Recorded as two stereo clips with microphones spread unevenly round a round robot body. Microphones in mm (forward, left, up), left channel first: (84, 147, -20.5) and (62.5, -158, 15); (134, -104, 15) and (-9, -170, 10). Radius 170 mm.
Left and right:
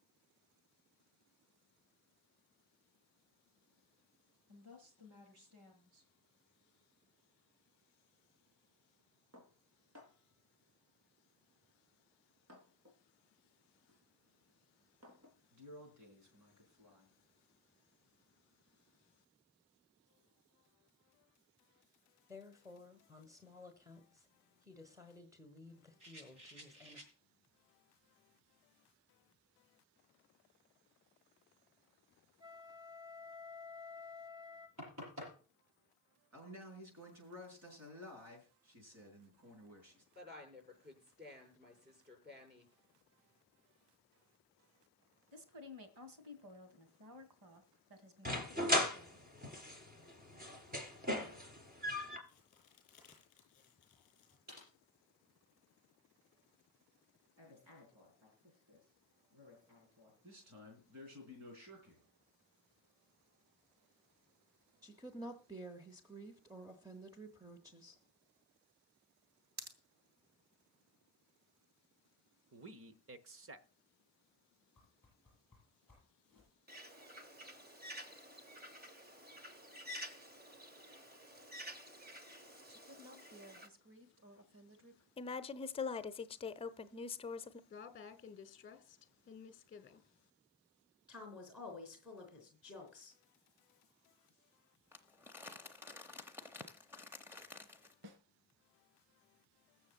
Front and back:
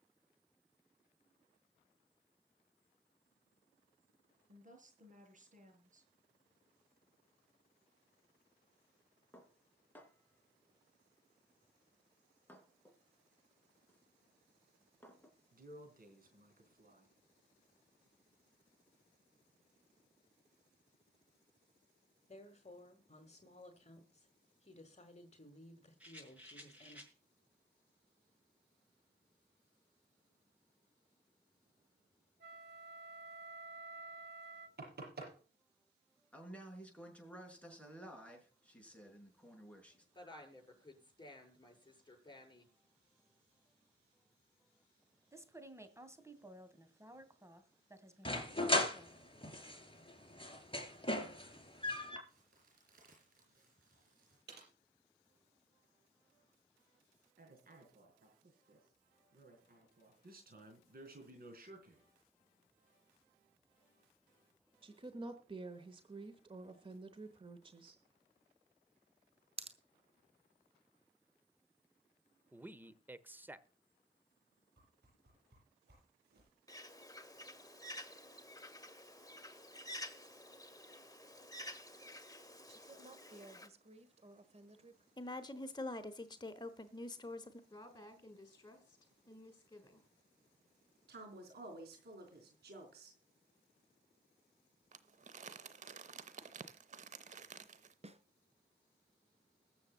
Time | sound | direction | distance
4.5 | a woman speaking | 120° right | 6 m
9.3 | dishes clattering | 55° right | 4 m
15.5 | a man speaking | 135° right | 4.5 m
22.3 | a woman speaking | 10° right | 1.9 m
26.0 | a rattle | 75° right | 6 m
32.4 | a flute | 170° right | 0.9 m
34.8 | knocking | 150° right | 6.5 m
36.3 | a man speaking | 55° right | 6 m
40.1 | a woman speaking | 35° right | 7 m
45.3 | a woman speaking | 85° right | 2.5 m
48.2 | a dog barking | 30° right | 3 m
52.3 | a crack | 155° left | 3.5 m
54.5 | typing on a keyboard | 160° right | 4.5 m
57.4 | a woman speaking | 140° right | 4.5 m
60.2 | a man speaking | 140° right | 3.5 m
64.8 | a woman speaking | 175° right | 1.0 m
69.6 | a pop | 145° right | 1.5 m
72.5 | a man speaking | 90° right | 0.9 m
74.8 | a whoosh | 170° left | 8.5 m
76.7 | a bird | 40° right | 1.5 m
82.7 | a woman speaking | 135° right | 1.6 m
85.2 | a woman speaking | 55° left | 0.9 m
87.7 | a woman speaking | 85° left | 1.4 m
91.1 | a woman speaking | straight behind | 3.5 m
94.9 | crumpling | straight behind | 0.7 m
98.0 | a snare drum | 105° right | 1.4 m